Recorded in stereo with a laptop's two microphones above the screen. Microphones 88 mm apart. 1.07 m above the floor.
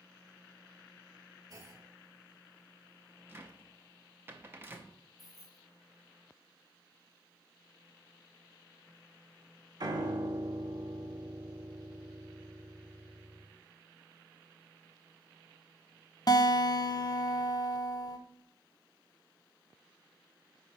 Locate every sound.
1.5 s a clunk: 40° right (ahead or behind), 0.8 m
3.3 s a cupboard door: 25° right (ahead or behind), 0.6 m
5.2 s keys jangling: centre (ahead or behind), 1.8 m
9.8 s a piano: 55° right (ahead or behind), 0.9 m
16.3 s a guitar: 50° left (ahead or behind), 0.6 m